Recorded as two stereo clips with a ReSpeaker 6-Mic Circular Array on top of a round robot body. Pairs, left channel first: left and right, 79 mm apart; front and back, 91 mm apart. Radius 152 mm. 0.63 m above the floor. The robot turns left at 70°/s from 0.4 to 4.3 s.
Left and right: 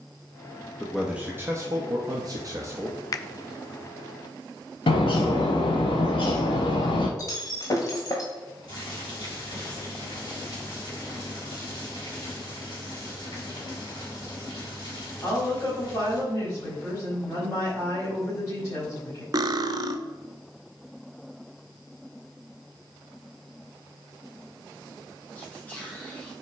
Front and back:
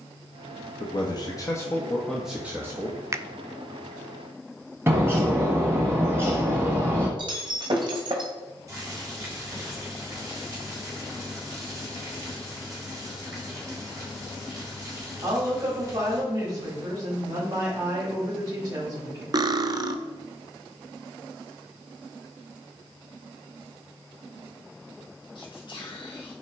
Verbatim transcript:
But whether successful or unsuccessful, I'll look up a file of newspapers and run my eye over the details of the case.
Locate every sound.
0.8 s a man speaking: 5° left, 1.4 m; by 3.0 s 145° right, 1.4 m
3.1 s a finger snap: 125° left, 0.6 m; by 3.2 s 115° left, 0.6 m
4.9 s a bird: 115° left, 0.8 m
7.2 s breaking glass: 140° left, 1.3 m
8.7 s boiling: 125° left, 4 m
15.2 s a woman speaking: 150° left, 4 m
19.3 s cutlery clinking: 130° right, 0.6 m
25.4 s whispering: 20° left, 2 m